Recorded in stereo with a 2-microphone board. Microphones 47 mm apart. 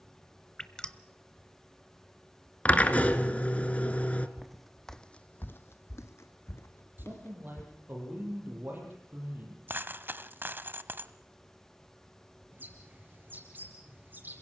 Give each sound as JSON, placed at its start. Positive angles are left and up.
{"t": 0.6, "sound": "dripping", "side_deg": 15, "distance_m": 1.0}
{"t": 2.6, "sound": "a drill", "side_deg": 30, "distance_m": 1.4}
{"t": 4.4, "sound": "footsteps", "side_deg": -5, "distance_m": 1.2}
{"t": 7.0, "sound": "a man speaking", "side_deg": -45, "distance_m": 8.5}
{"t": 9.7, "sound": "a dropped coin", "side_deg": -45, "distance_m": 0.9}
{"t": 12.5, "sound": "a bird", "side_deg": -45, "distance_m": 5.0}